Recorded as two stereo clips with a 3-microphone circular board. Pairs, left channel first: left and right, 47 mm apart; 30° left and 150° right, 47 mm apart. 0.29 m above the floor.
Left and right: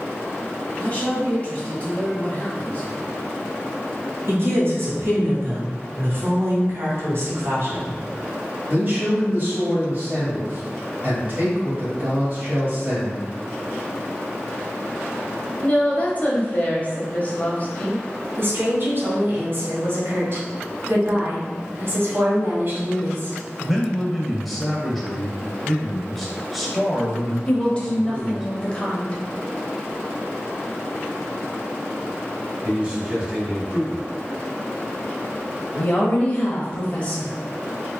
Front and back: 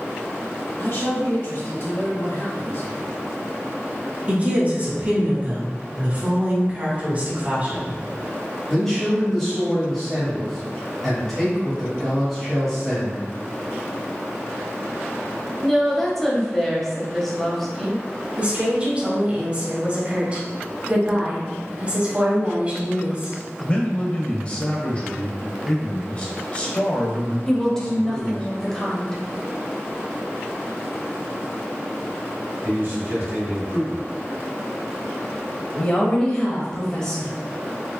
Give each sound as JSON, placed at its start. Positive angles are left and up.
{"t": 0.8, "sound": "a man speaking", "azimuth_deg": 35, "distance_m": 1.9}
{"t": 4.3, "sound": "a woman speaking", "azimuth_deg": -95, "distance_m": 1.9}
{"t": 8.7, "sound": "a man speaking", "azimuth_deg": -50, "distance_m": 1.6}
{"t": 15.6, "sound": "a woman speaking", "azimuth_deg": 115, "distance_m": 1.1}
{"t": 18.4, "sound": "a woman speaking", "azimuth_deg": -90, "distance_m": 1.8}
{"t": 23.6, "sound": "a man speaking", "azimuth_deg": 0, "distance_m": 1.0}
{"t": 27.5, "sound": "a woman speaking", "azimuth_deg": 95, "distance_m": 1.0}
{"t": 32.6, "sound": "a man speaking", "azimuth_deg": -145, "distance_m": 1.8}
{"t": 35.7, "sound": "a woman speaking", "azimuth_deg": 80, "distance_m": 1.0}